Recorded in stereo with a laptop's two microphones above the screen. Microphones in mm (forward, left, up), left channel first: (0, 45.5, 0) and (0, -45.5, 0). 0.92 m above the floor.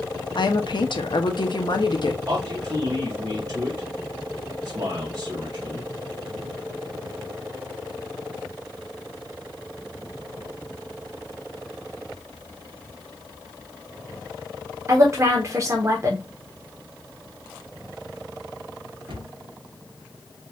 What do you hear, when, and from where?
0.3 s a woman speaking: 60° left (ahead or behind), 0.8 m
2.3 s a man speaking: 40° right (ahead or behind), 2 m
14.9 s a woman speaking: 35° right (ahead or behind), 1.0 m
19.1 s a cupboard door: 70° right (ahead or behind), 1.3 m